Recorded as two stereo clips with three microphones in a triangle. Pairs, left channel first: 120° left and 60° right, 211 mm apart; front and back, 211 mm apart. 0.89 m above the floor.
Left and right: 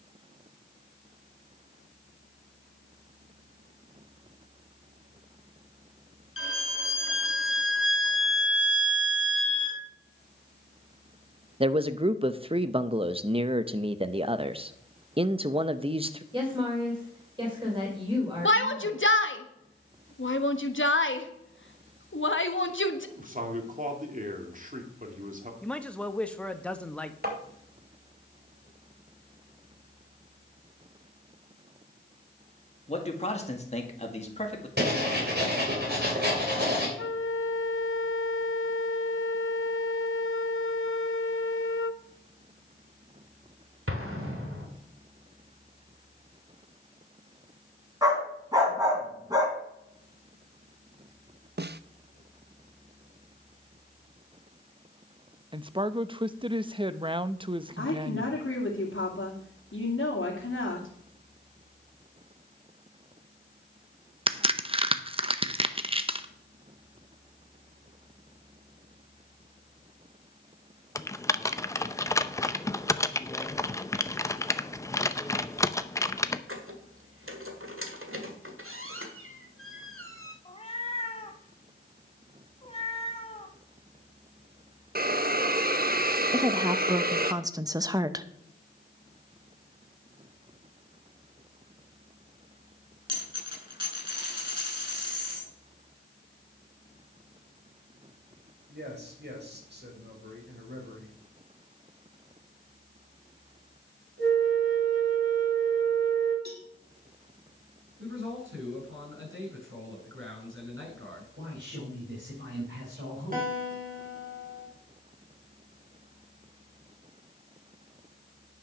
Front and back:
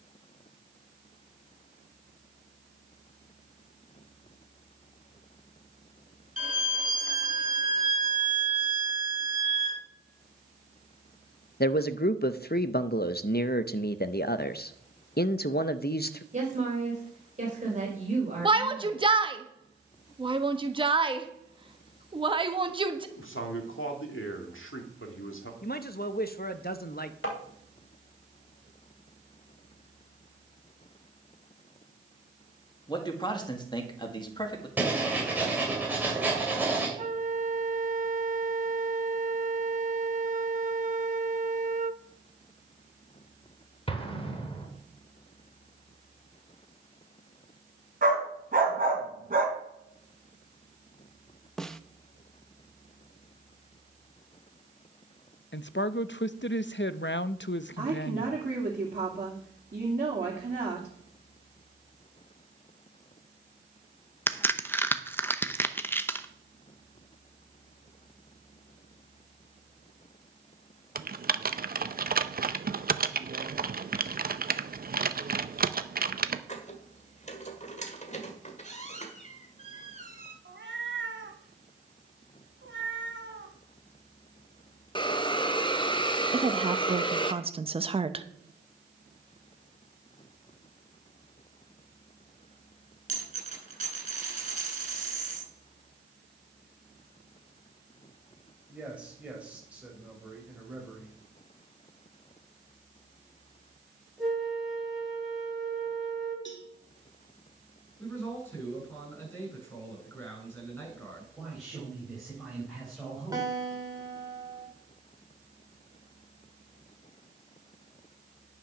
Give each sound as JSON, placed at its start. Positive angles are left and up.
{"t": 6.4, "sound": "a violin", "azimuth_deg": 125, "distance_m": 3.0}
{"t": 11.6, "sound": "a man speaking", "azimuth_deg": -10, "distance_m": 0.5}
{"t": 16.3, "sound": "a woman speaking", "azimuth_deg": -125, "distance_m": 3.5}
{"t": 18.4, "sound": "a shout", "azimuth_deg": 115, "distance_m": 1.2}
{"t": 23.2, "sound": "a man speaking", "azimuth_deg": -10, "distance_m": 2.0}
{"t": 25.6, "sound": "a man speaking", "azimuth_deg": 35, "distance_m": 0.9}
{"t": 27.2, "sound": "tapping", "azimuth_deg": -20, "distance_m": 3.0}
{"t": 32.9, "sound": "a man speaking", "azimuth_deg": 65, "distance_m": 1.9}
{"t": 34.8, "sound": "writing", "azimuth_deg": -100, "distance_m": 3.5}
{"t": 37.0, "sound": "a flute", "azimuth_deg": 125, "distance_m": 0.6}
{"t": 43.9, "sound": "an explosion", "azimuth_deg": -65, "distance_m": 2.5}
{"t": 48.0, "sound": "a dog barking", "azimuth_deg": -135, "distance_m": 3.0}
{"t": 51.6, "sound": "a snare drum", "azimuth_deg": -85, "distance_m": 0.5}
{"t": 55.5, "sound": "a man speaking", "azimuth_deg": 0, "distance_m": 0.5}
{"t": 57.8, "sound": "a woman speaking", "azimuth_deg": 130, "distance_m": 2.5}
{"t": 64.3, "sound": "a crack", "azimuth_deg": -65, "distance_m": 0.6}
{"t": 71.0, "sound": "typing on a keyboard", "azimuth_deg": -170, "distance_m": 0.6}
{"t": 76.5, "sound": "a squeak", "azimuth_deg": -55, "distance_m": 1.5}
{"t": 80.5, "sound": "a cat meowing", "azimuth_deg": 180, "distance_m": 1.3}
{"t": 85.0, "sound": "a hiss", "azimuth_deg": -55, "distance_m": 0.6}
{"t": 86.3, "sound": "a woman speaking", "azimuth_deg": -130, "distance_m": 0.6}
{"t": 93.1, "sound": "a dropped coin", "azimuth_deg": -125, "distance_m": 5.0}
{"t": 98.7, "sound": "a man speaking", "azimuth_deg": -95, "distance_m": 4.0}
{"t": 104.2, "sound": "a flute", "azimuth_deg": -90, "distance_m": 3.5}
{"t": 106.5, "sound": "a cowbell", "azimuth_deg": -25, "distance_m": 2.0}
{"t": 108.0, "sound": "a man speaking", "azimuth_deg": -80, "distance_m": 7.5}
{"t": 111.4, "sound": "a man speaking", "azimuth_deg": -90, "distance_m": 4.5}
{"t": 113.3, "sound": "a guitar", "azimuth_deg": -110, "distance_m": 3.5}